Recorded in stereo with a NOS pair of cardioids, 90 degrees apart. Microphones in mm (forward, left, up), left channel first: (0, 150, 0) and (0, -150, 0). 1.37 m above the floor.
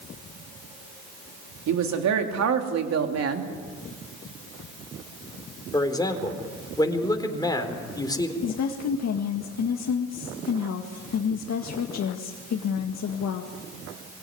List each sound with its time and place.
1.7 s a woman speaking: 70° right, 3.5 m; by 3.5 s 50° right, 3 m
5.7 s a man speaking: 15° left, 4 m
8.4 s a woman speaking: 60° left, 2 m